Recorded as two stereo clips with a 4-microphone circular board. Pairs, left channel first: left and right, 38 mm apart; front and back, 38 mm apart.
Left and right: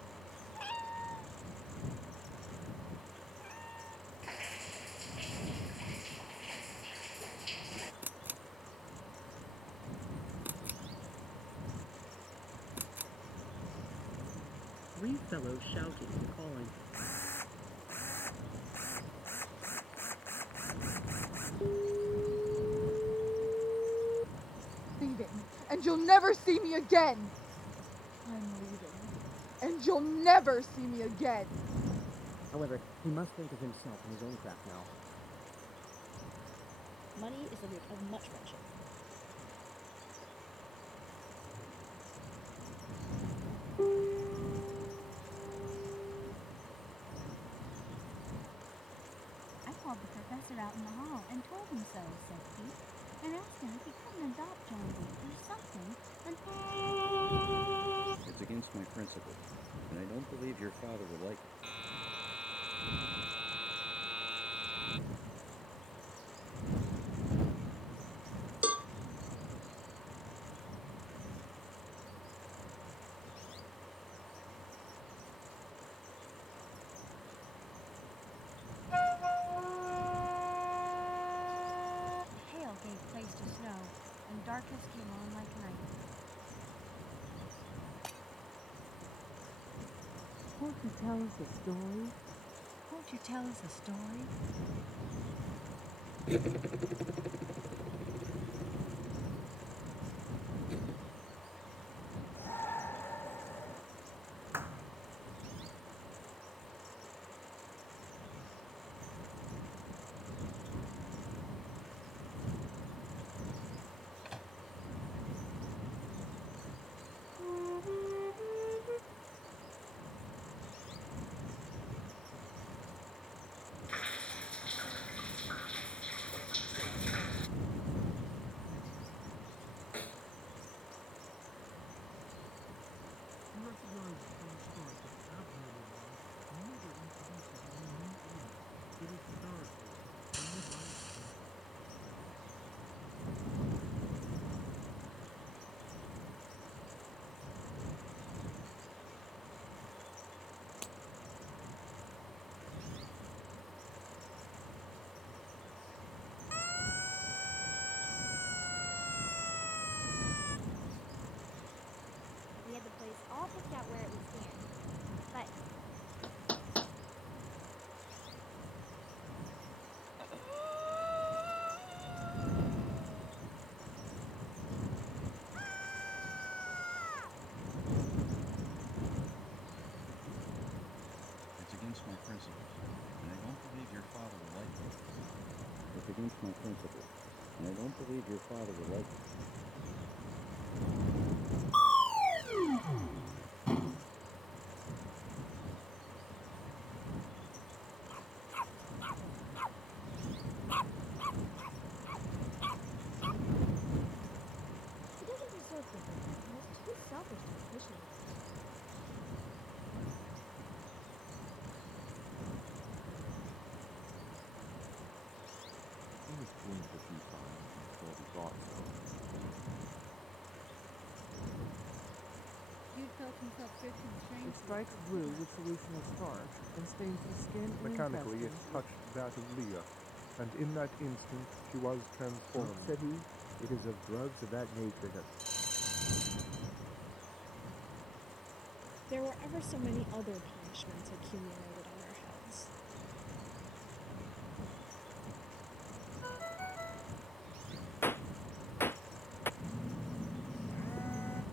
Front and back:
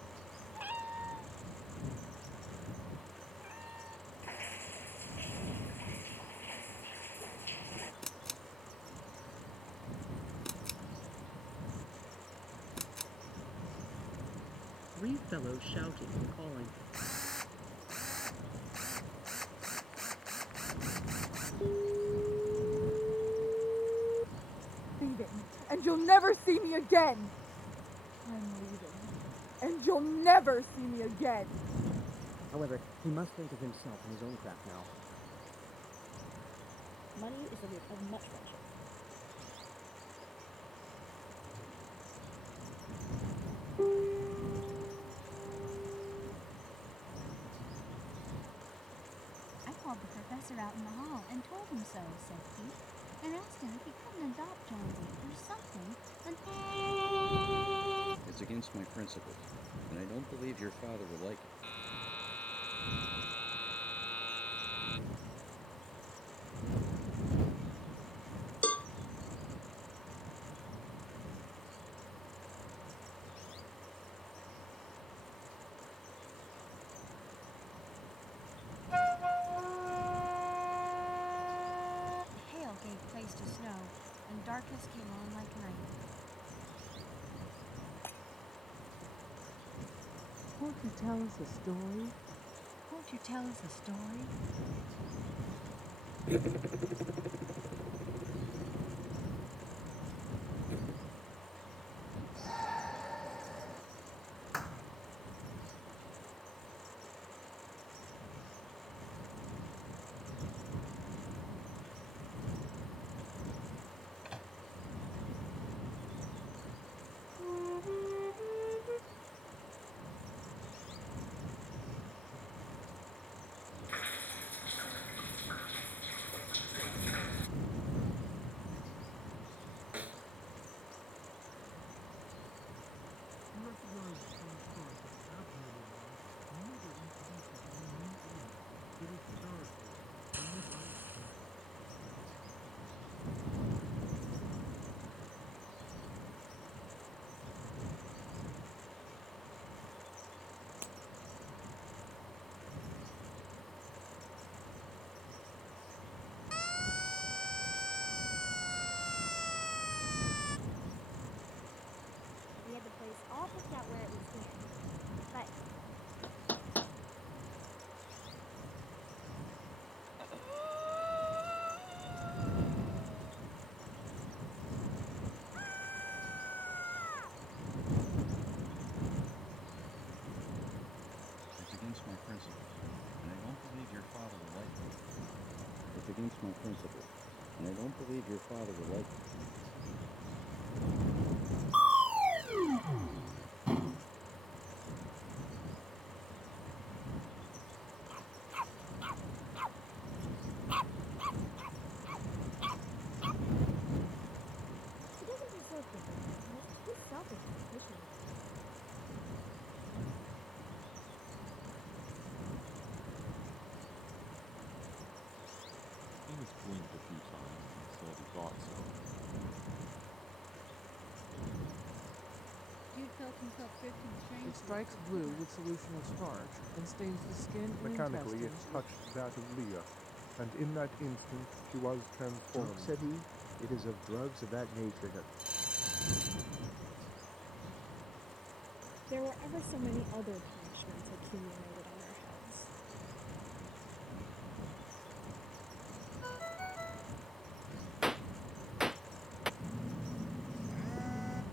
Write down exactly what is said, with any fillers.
Three fellows shouting and calling. Leaving, and you'll never see me again. I'm leaving, and you'll never see me again. However, he must think of himself and his own craft now. Money is the root of much friendship. I called the professor out in the hall and told him so, said Pete, and asked him if he couldn't adopt Jonesy or something, and... It's against my principle, and I don't believe your father would like it. Darkness came on like night. Won't you tell us a story? Won't you tell us a story? Out where it would stand, but it's against my principles, and I don't believe your father would like it. It's against my principles, and I don't believe your father would like it. Blinked a few times until he thought so. You felt himself drifting strange. It strikes blue with solution of starch and stains the skin and mechanically it touched that of Leah, and in that instant she was transformed. Said he, it is of drugs of that nature that... There were ever so many other punishments accumulated on our heads.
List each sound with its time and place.
0.6 s a cat meowing: 145° left; by 4.0 s 150° left
4.2 s dripping: 5° right
8.0 s a camera shutter: 75° right
15.0 s a woman speaking: 125° left
16.9 s a drill: 80° left
21.6 s an alarm: 90° left
25.0 s a shout: 25° left
32.5 s a man speaking: 130° left
37.2 s a woman speaking: 5° right
41.2 s a whoosh: 80° left
43.8 s a piano: 120° left
49.7 s a woman speaking: 70° left
56.5 s a violin: 80° left
58.3 s a man speaking: 70° right
61.6 s a buzzer: 30° right
68.6 s a cowbell: 45° right
78.9 s a flute: 120° left
82.3 s a woman speaking: 75° right
88.0 s breaking glass: 10° left
90.6 s a woman speaking: 80° left
92.9 s a woman speaking: 35° right
96.3 s cutlery clinking: 165° right
102.3 s a shout: 75° left
104.5 s a thud: 85° right
114.2 s a microwave: 150° right
117.4 s a flute: 120° right
123.9 s dripping: 30° left
129.9 s a snare drum: 135° left
133.5 s a man speaking: 15° left
140.3 s frying: straight behind
150.8 s breaking glass: 170° left
156.5 s a siren: 65° left; by 160.6 s 80° left
162.7 s a woman speaking: 15° left
166.2 s hammering: 40° left
170.1 s breathing: 135° right
175.5 s a scream: 30° left
181.6 s a man speaking: straight behind
185.9 s a man speaking: 80° right
191.7 s crushing: 140° left
198.1 s a dog barking: 125° left
205.2 s a woman speaking: 35° left
216.3 s a man speaking: 100° right
222.9 s a woman speaking: 50° right
224.4 s a woman speaking: 90° left
227.8 s a man speaking: 40° left
232.5 s a man speaking: 110° left
235.4 s a bell: 145° left
239.1 s a woman speaking: straight behind
246.2 s a ringtone: 55° left
248.0 s a gunshot: 100° left
249.6 s a phone buzzing: 95° left